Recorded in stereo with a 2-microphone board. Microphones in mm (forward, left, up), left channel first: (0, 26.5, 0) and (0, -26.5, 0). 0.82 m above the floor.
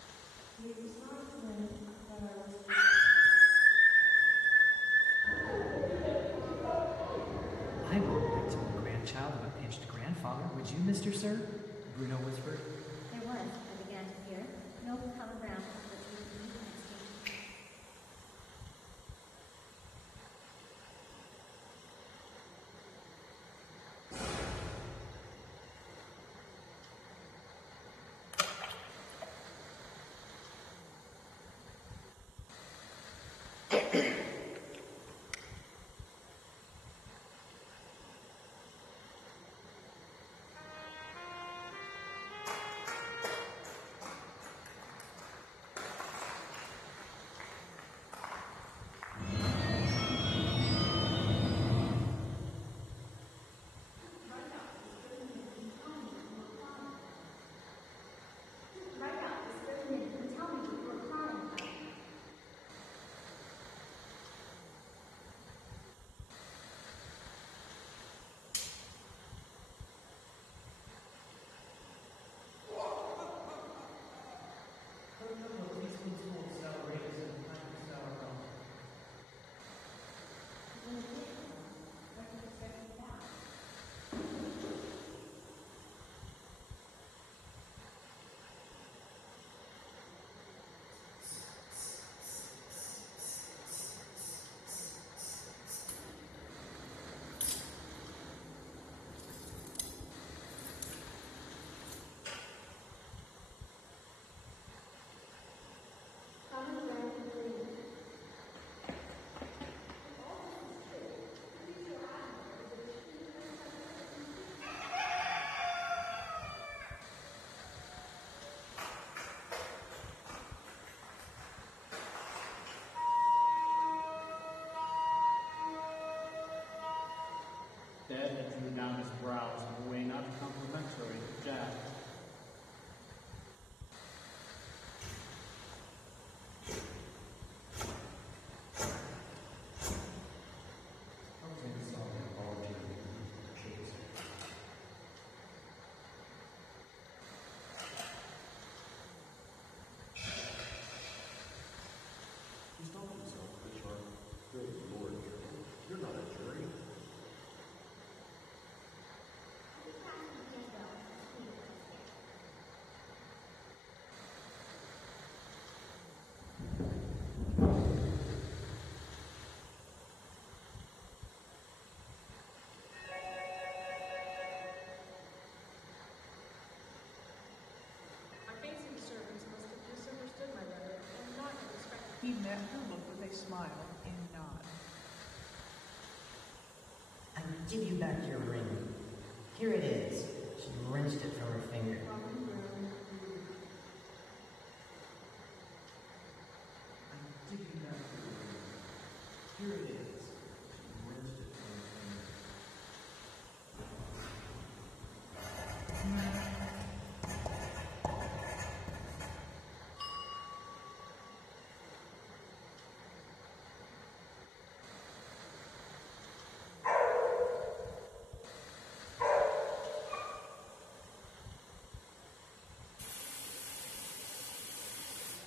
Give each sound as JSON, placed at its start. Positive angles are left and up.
{"t": 0.6, "sound": "a woman speaking", "side_deg": 80, "distance_m": 4.5}
{"t": 2.7, "sound": "a scream", "side_deg": 55, "distance_m": 5.0}
{"t": 5.2, "sound": "laughter", "side_deg": 15, "distance_m": 3.0}
{"t": 7.8, "sound": "a man speaking", "side_deg": -25, "distance_m": 1.2}
{"t": 13.1, "sound": "a woman speaking", "side_deg": 35, "distance_m": 2.0}
{"t": 17.2, "sound": "a finger snap", "side_deg": 40, "distance_m": 2.0}
{"t": 24.1, "sound": "an explosion", "side_deg": 60, "distance_m": 5.0}
{"t": 28.3, "sound": "a splash", "side_deg": 40, "distance_m": 0.8}
{"t": 33.7, "sound": "throat clearing", "side_deg": 15, "distance_m": 0.7}
{"t": 40.5, "sound": "a trumpet", "side_deg": 30, "distance_m": 0.8}
{"t": 42.5, "sound": "running footsteps", "side_deg": 70, "distance_m": 3.0}
{"t": 49.1, "sound": "a phone ringing", "side_deg": 30, "distance_m": 4.0}
{"t": 54.0, "sound": "a woman speaking", "side_deg": 55, "distance_m": 5.0}
{"t": 58.7, "sound": "a woman speaking", "side_deg": 75, "distance_m": 4.5}
{"t": 61.6, "sound": "a finger snap", "side_deg": 5, "distance_m": 1.9}
{"t": 68.5, "sound": "frying", "side_deg": 60, "distance_m": 1.6}
{"t": 72.7, "sound": "laughter", "side_deg": 0, "distance_m": 2.0}
{"t": 75.2, "sound": "a man speaking", "side_deg": 60, "distance_m": 5.0}
{"t": 80.7, "sound": "a woman speaking", "side_deg": 75, "distance_m": 3.5}
{"t": 84.1, "sound": "knocking", "side_deg": 40, "distance_m": 5.0}
{"t": 90.9, "sound": "a hiss", "side_deg": 55, "distance_m": 4.5}
{"t": 95.9, "sound": "a crack", "side_deg": 25, "distance_m": 1.8}
{"t": 102.2, "sound": "a squeak", "side_deg": 85, "distance_m": 4.5}
{"t": 106.5, "sound": "a woman speaking", "side_deg": 80, "distance_m": 2.5}
{"t": 108.5, "sound": "running footsteps", "side_deg": 55, "distance_m": 1.4}
{"t": 110.0, "sound": "a woman speaking", "side_deg": 55, "distance_m": 2.0}
{"t": 114.6, "sound": "a bird", "side_deg": -30, "distance_m": 0.8}
{"t": 118.8, "sound": "running footsteps", "side_deg": 40, "distance_m": 5.0}
{"t": 122.9, "sound": "a flute", "side_deg": 15, "distance_m": 3.5}
{"t": 128.1, "sound": "a man speaking", "side_deg": 60, "distance_m": 1.6}
{"t": 135.0, "sound": "a whoosh", "side_deg": -15, "distance_m": 1.7}
{"t": 141.4, "sound": "a man speaking", "side_deg": 70, "distance_m": 4.0}
{"t": 144.2, "sound": "a camera shutter", "side_deg": 70, "distance_m": 3.5}
{"t": 150.2, "sound": "a hiss", "side_deg": 40, "distance_m": 4.5}
{"t": 152.8, "sound": "a man speaking", "side_deg": 30, "distance_m": 1.7}
{"t": 159.7, "sound": "a woman speaking", "side_deg": 65, "distance_m": 3.5}
{"t": 166.4, "sound": "breathing", "side_deg": 75, "distance_m": 2.5}
{"t": 172.9, "sound": "a phone ringing", "side_deg": 20, "distance_m": 5.0}
{"t": 178.5, "sound": "a woman speaking", "side_deg": 15, "distance_m": 1.8}
{"t": 182.2, "sound": "a woman speaking", "side_deg": 30, "distance_m": 1.0}
{"t": 187.3, "sound": "a man speaking", "side_deg": -25, "distance_m": 1.7}
{"t": 192.0, "sound": "a woman speaking", "side_deg": 60, "distance_m": 3.5}
{"t": 197.1, "sound": "a man speaking", "side_deg": 70, "distance_m": 2.5}
{"t": 203.7, "sound": "a phone buzzing", "side_deg": 85, "distance_m": 3.0}
{"t": 205.3, "sound": "writing", "side_deg": 65, "distance_m": 1.5}
{"t": 210.0, "sound": "a bell", "side_deg": 15, "distance_m": 2.5}
{"t": 216.8, "sound": "a dog barking", "side_deg": 50, "distance_m": 2.0}
{"t": 223.0, "sound": "frying", "side_deg": 50, "distance_m": 2.5}